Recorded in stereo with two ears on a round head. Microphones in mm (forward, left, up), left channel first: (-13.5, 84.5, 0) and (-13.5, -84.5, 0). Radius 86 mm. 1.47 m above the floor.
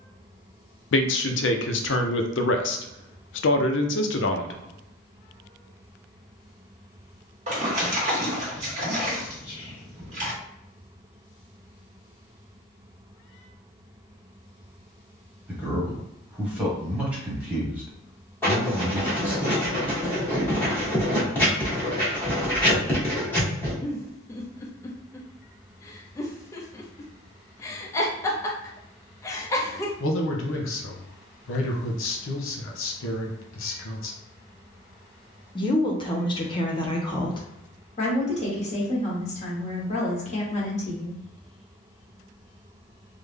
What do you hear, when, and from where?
0.9 s a man speaking: 60° left (ahead or behind), 0.5 m
7.5 s a splash: 40° right (ahead or behind), 1.3 m
9.4 s whispering: 45° left (ahead or behind), 1.8 m
15.5 s a man speaking: 5° right (ahead or behind), 1.4 m
18.4 s writing: 10° left (ahead or behind), 1.5 m
23.8 s a giggle: 15° left (ahead or behind), 0.5 m
30.0 s a man speaking: 75° left (ahead or behind), 0.9 m
35.5 s a woman speaking: 25° left (ahead or behind), 0.6 m
38.0 s a woman speaking: 35° left (ahead or behind), 1.5 m